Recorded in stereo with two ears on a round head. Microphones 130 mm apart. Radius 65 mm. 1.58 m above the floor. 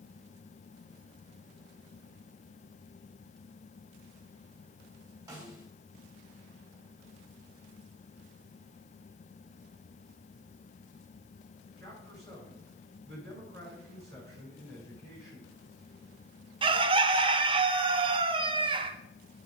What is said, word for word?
Chapter seven, The Democratic Conception in Education.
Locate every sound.
5.3 s a snare drum: 25° right (ahead or behind), 3 m
11.8 s a man speaking: 90° right, 6.5 m
16.6 s a bird: 35° right (ahead or behind), 0.8 m